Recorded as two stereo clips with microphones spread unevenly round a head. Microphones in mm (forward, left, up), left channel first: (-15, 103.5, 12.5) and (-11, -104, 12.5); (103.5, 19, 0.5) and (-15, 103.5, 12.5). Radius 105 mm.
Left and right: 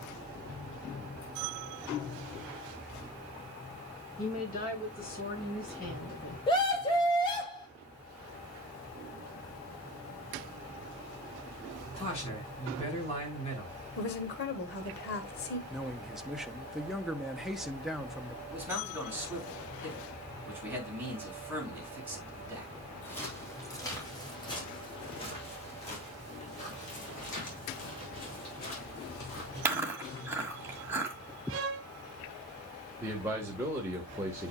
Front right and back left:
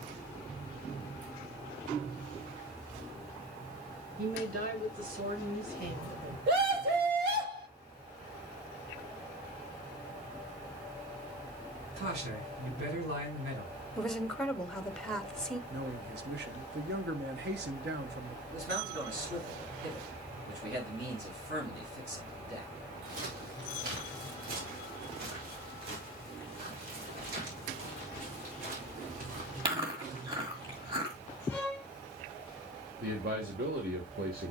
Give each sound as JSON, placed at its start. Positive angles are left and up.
{"t": 4.2, "sound": "a woman speaking", "azimuth_deg": 140, "distance_m": 6.5}
{"t": 6.5, "sound": "a scream", "azimuth_deg": 160, "distance_m": 4.0}
{"t": 12.0, "sound": "a man speaking", "azimuth_deg": 155, "distance_m": 4.5}
{"t": 14.0, "sound": "a woman speaking", "azimuth_deg": 50, "distance_m": 1.3}
{"t": 15.7, "sound": "a man speaking", "azimuth_deg": 180, "distance_m": 0.9}
{"t": 18.5, "sound": "a man speaking", "azimuth_deg": -170, "distance_m": 4.0}
{"t": 23.1, "sound": "footsteps", "azimuth_deg": 170, "distance_m": 3.5}
{"t": 29.6, "sound": "chewing", "azimuth_deg": -165, "distance_m": 1.7}
{"t": 31.5, "sound": "a violin", "azimuth_deg": -120, "distance_m": 0.9}
{"t": 33.0, "sound": "a man speaking", "azimuth_deg": -165, "distance_m": 1.6}